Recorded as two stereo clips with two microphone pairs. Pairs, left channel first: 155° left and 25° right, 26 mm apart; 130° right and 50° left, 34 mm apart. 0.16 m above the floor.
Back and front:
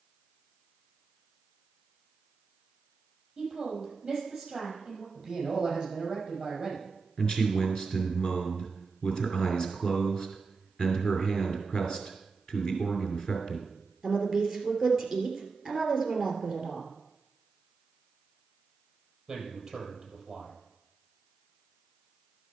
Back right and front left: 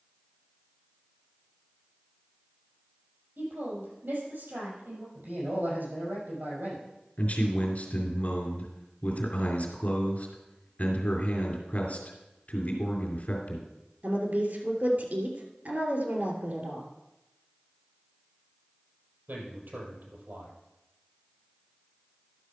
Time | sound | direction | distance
3.4 | a woman speaking | 55° left | 5 m
5.2 | a man speaking | 55° left | 5.5 m
7.2 | a man speaking | 160° right | 2.5 m
14.0 | a woman speaking | 65° left | 2.5 m
19.3 | a man speaking | 55° left | 3.5 m